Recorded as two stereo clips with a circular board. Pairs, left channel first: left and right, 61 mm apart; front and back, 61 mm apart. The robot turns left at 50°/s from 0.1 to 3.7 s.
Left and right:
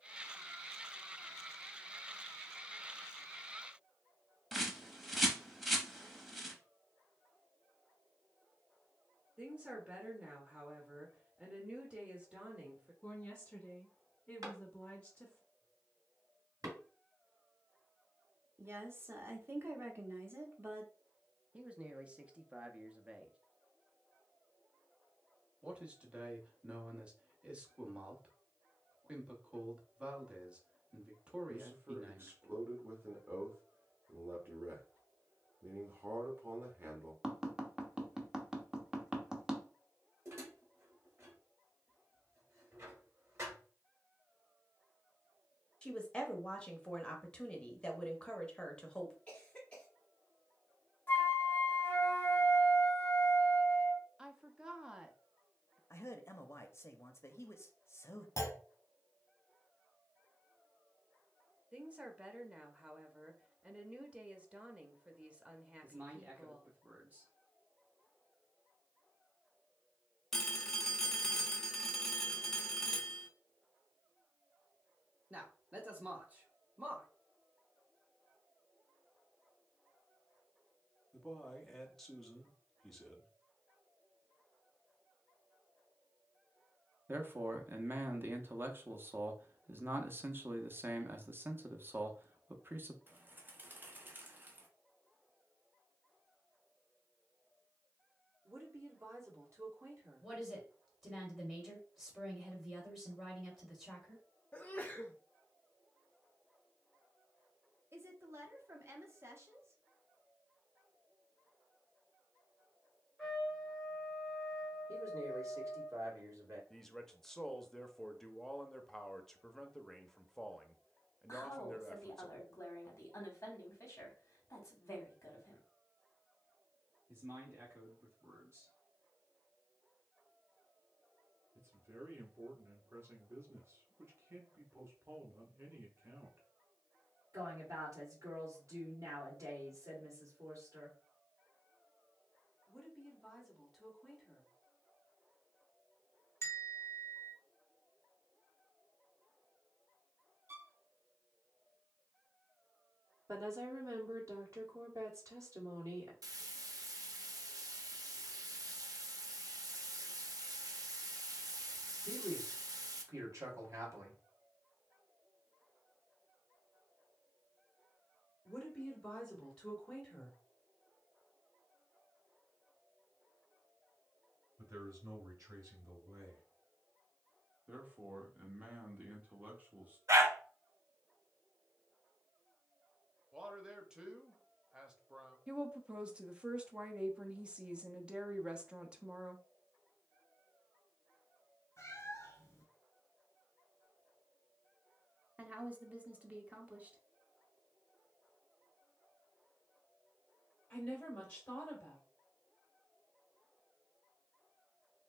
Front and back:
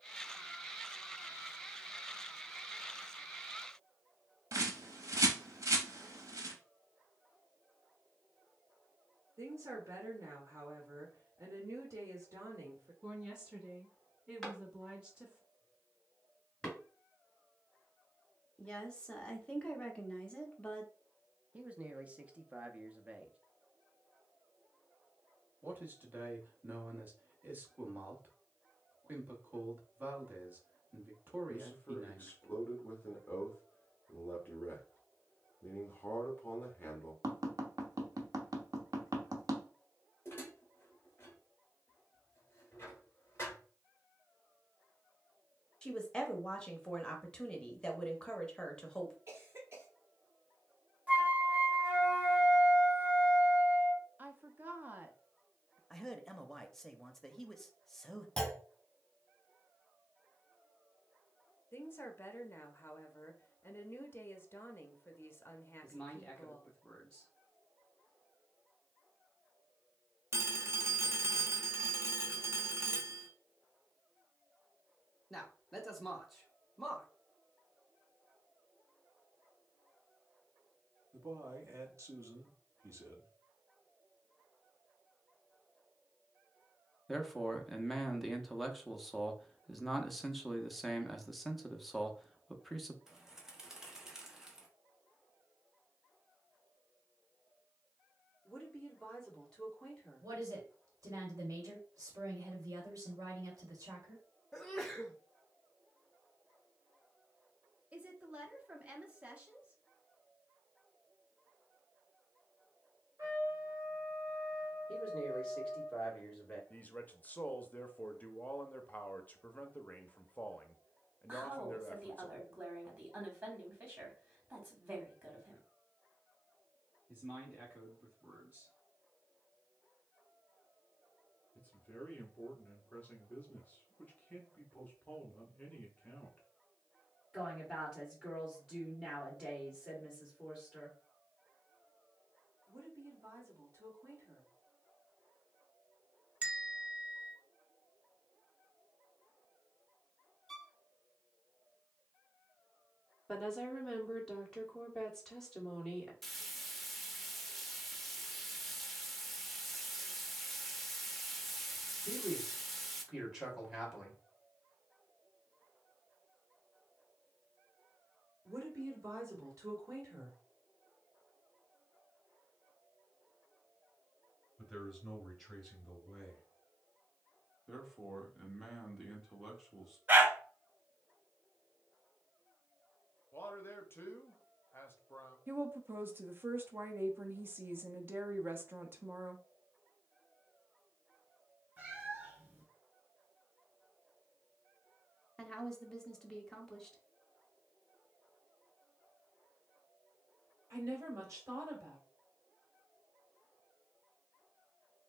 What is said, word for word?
Things are better now, however, and a new day is dawning. For born yesterday, it was obliged to... F yes, I think I recognize it, but... He was nearly sixty-five years of age. What is today known as Esquimalt, Quimper called Valdez, and Victoria... Lucifer exploded with an oath and leapt erect, leaning hard upon the handle. She was ever watching for an opportunity that would encourage her to hope. I forgot. I heard Emma White say once that he was so... Things are better now, however, and a new day is dawning for these unhappy His mind people. Echoed with words. Now, let us march. March! Goodbye, Aunt Susan, he said. Therefore, in man, the intellectual soul is not essentially the same as the sensitive soul, but presupposes. Would it be advisable to acquaint her? What is it? Demanded the Major, spurring ahead of the others and riding up to the tracker. Is it the letter from Emma Sessions? He was nearly sixty-five years of age. These wretched souls therefore do all in their power to prevent the rain from falling, and often their efforts... Oh, said the other, glaring at the unoffending Fisher. That's very good of him. His mind echoed with words. It's very important and pressing business, which can't be postponed on any account. Going about as girls do nowadays, said Missus Forster. Would it be advisable to acquaint her? But as I remember Doctor Corbett's testimony... Peawees, Peter chuckled happily. Would it be advisable to acquaint her? But there is no retracing the way. Therefore, in man, the intellectual... Water there, too? Asked Brown. He will propose to the first white apron he sees in a dairy restaurant tomorrow. And how is the business to be accomplished? I never much thought about it.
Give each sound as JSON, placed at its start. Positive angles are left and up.
{"t": 4.5, "sound": "a bird", "azimuth_deg": 180, "distance_m": 0.8}
{"t": 9.4, "sound": "a woman speaking", "azimuth_deg": -165, "distance_m": 1.1}
{"t": 13.0, "sound": "a woman speaking", "azimuth_deg": 120, "distance_m": 0.9}
{"t": 14.4, "sound": "a clap", "azimuth_deg": -80, "distance_m": 2.5}
{"t": 18.6, "sound": "a woman speaking", "azimuth_deg": -65, "distance_m": 0.9}
{"t": 21.5, "sound": "a man speaking", "azimuth_deg": -135, "distance_m": 0.6}
{"t": 25.6, "sound": "a man speaking", "azimuth_deg": -145, "distance_m": 0.9}
{"t": 31.5, "sound": "a man speaking", "azimuth_deg": -50, "distance_m": 0.9}
{"t": 37.2, "sound": "tapping", "azimuth_deg": -170, "distance_m": 0.8}
{"t": 40.2, "sound": "dishes clattering", "azimuth_deg": -50, "distance_m": 1.5}
{"t": 45.8, "sound": "a woman speaking", "azimuth_deg": 45, "distance_m": 0.8}
{"t": 49.3, "sound": "a cough", "azimuth_deg": 155, "distance_m": 1.6}
{"t": 51.1, "sound": "a flute", "azimuth_deg": 125, "distance_m": 1.1}
{"t": 54.2, "sound": "a woman speaking", "azimuth_deg": -155, "distance_m": 0.5}
{"t": 55.9, "sound": "a man speaking", "azimuth_deg": 80, "distance_m": 0.6}
{"t": 58.4, "sound": "a clunk", "azimuth_deg": 80, "distance_m": 0.8}
{"t": 61.7, "sound": "a woman speaking", "azimuth_deg": -30, "distance_m": 0.7}
{"t": 65.8, "sound": "a man speaking", "azimuth_deg": -55, "distance_m": 0.7}
{"t": 70.3, "sound": "a phone ringing", "azimuth_deg": 170, "distance_m": 0.7}
{"t": 75.3, "sound": "a man speaking", "azimuth_deg": -80, "distance_m": 1.0}
{"t": 81.1, "sound": "a man speaking", "azimuth_deg": 175, "distance_m": 0.9}
{"t": 87.1, "sound": "a man speaking", "azimuth_deg": -85, "distance_m": 0.7}
{"t": 93.1, "sound": "a bird", "azimuth_deg": -105, "distance_m": 0.9}
{"t": 98.5, "sound": "a woman speaking", "azimuth_deg": -75, "distance_m": 1.6}
{"t": 100.2, "sound": "a woman speaking", "azimuth_deg": 170, "distance_m": 1.5}
{"t": 104.5, "sound": "a sneeze", "azimuth_deg": 80, "distance_m": 0.6}
{"t": 107.9, "sound": "a woman speaking", "azimuth_deg": -115, "distance_m": 1.0}
{"t": 113.2, "sound": "a trumpet", "azimuth_deg": 170, "distance_m": 1.6}
{"t": 114.9, "sound": "a man speaking", "azimuth_deg": -70, "distance_m": 1.6}
{"t": 116.7, "sound": "a man speaking", "azimuth_deg": 10, "distance_m": 0.6}
{"t": 121.3, "sound": "a woman speaking", "azimuth_deg": 125, "distance_m": 1.8}
{"t": 127.1, "sound": "a man speaking", "azimuth_deg": -120, "distance_m": 1.1}
{"t": 131.6, "sound": "a man speaking", "azimuth_deg": -55, "distance_m": 0.8}
{"t": 137.3, "sound": "a woman speaking", "azimuth_deg": -85, "distance_m": 1.5}
{"t": 142.7, "sound": "a woman speaking", "azimuth_deg": 175, "distance_m": 1.4}
{"t": 146.4, "sound": "a bell", "azimuth_deg": 115, "distance_m": 1.2}
{"t": 150.5, "sound": "a violin", "azimuth_deg": -85, "distance_m": 0.5}
{"t": 153.3, "sound": "a woman speaking", "azimuth_deg": -80, "distance_m": 1.5}
{"t": 156.2, "sound": "frying", "azimuth_deg": -90, "distance_m": 0.6}
{"t": 162.0, "sound": "a man speaking", "azimuth_deg": -90, "distance_m": 1.6}
{"t": 168.4, "sound": "a woman speaking", "azimuth_deg": 160, "distance_m": 2.0}
{"t": 174.6, "sound": "a man speaking", "azimuth_deg": -80, "distance_m": 2.5}
{"t": 177.7, "sound": "a man speaking", "azimuth_deg": -95, "distance_m": 1.1}
{"t": 180.1, "sound": "a dog barking", "azimuth_deg": -125, "distance_m": 1.0}
{"t": 183.3, "sound": "a man speaking", "azimuth_deg": -20, "distance_m": 0.8}
{"t": 185.5, "sound": "a woman speaking", "azimuth_deg": -150, "distance_m": 0.6}
{"t": 191.8, "sound": "a cat meowing", "azimuth_deg": 125, "distance_m": 1.1}
{"t": 195.4, "sound": "a woman speaking", "azimuth_deg": -65, "distance_m": 0.8}
{"t": 200.7, "sound": "a woman speaking", "azimuth_deg": 150, "distance_m": 2.0}